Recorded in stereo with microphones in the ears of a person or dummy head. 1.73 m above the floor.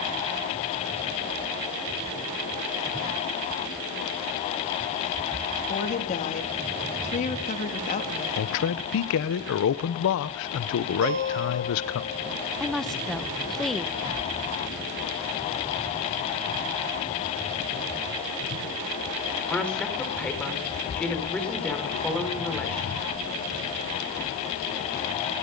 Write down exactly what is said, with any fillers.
Four had died. Three recovered without me. Don't try to peek at it or open the box until the right time has come. I must, though. Please. On a separate paper, she had written down the following relation.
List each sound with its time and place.
5.7 s a woman speaking: 40° left (ahead or behind), 3.5 m
8.4 s a man speaking: 60° left (ahead or behind), 1.0 m
11.0 s a guitar: 60° right (ahead or behind), 9 m
12.6 s a woman speaking: centre (ahead or behind), 1.3 m
19.5 s a woman speaking: centre (ahead or behind), 5 m